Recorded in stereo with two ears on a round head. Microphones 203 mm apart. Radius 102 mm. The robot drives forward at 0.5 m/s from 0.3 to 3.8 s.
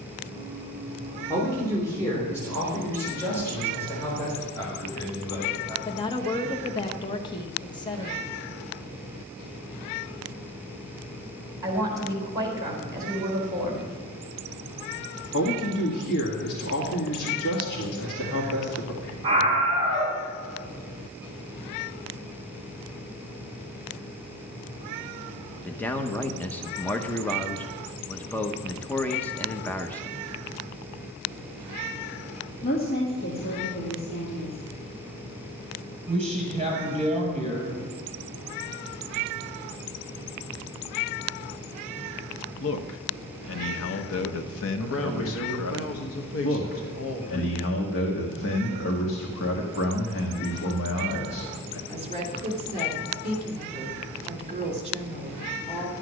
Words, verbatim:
All we can do here is to offer you suggestions as to how best. But not a word of the backdoor key, et cetera. I want to be quite drunk, as we were before. All we can do here is to offer you suggestions as to how best to... The downrightness of Marjorie Rose was both notorious and embarrassing. Most men's kids were living in scanties. Wish she'd happen down here. Look, and he held out a thin aristocratic Look, and he held out a thin aristocratic brown hand before my eyes. As Redcliffe said, speaking of her, and girls generally, all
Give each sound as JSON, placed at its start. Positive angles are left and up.
{"t": 1.3, "sound": "a man speaking", "side_deg": 15, "distance_m": 3.0}
{"t": 4.5, "sound": "a man speaking", "side_deg": 15, "distance_m": 5.0}
{"t": 5.8, "sound": "a woman speaking", "side_deg": 20, "distance_m": 0.9}
{"t": 11.6, "sound": "a woman speaking", "side_deg": -20, "distance_m": 4.0}
{"t": 15.3, "sound": "a man speaking", "side_deg": 70, "distance_m": 2.0}
{"t": 19.2, "sound": "a scream", "side_deg": -25, "distance_m": 2.5}
{"t": 25.6, "sound": "a man speaking", "side_deg": 10, "distance_m": 0.7}
{"t": 32.6, "sound": "a woman speaking", "side_deg": 45, "distance_m": 2.0}
{"t": 36.1, "sound": "a woman speaking", "side_deg": -30, "distance_m": 5.5}
{"t": 42.6, "sound": "a man speaking", "side_deg": 65, "distance_m": 1.0}
{"t": 44.8, "sound": "a man speaking", "side_deg": 65, "distance_m": 1.2}
{"t": 46.4, "sound": "a man speaking", "side_deg": 60, "distance_m": 1.5}
{"t": 51.9, "sound": "a woman speaking", "side_deg": -30, "distance_m": 3.0}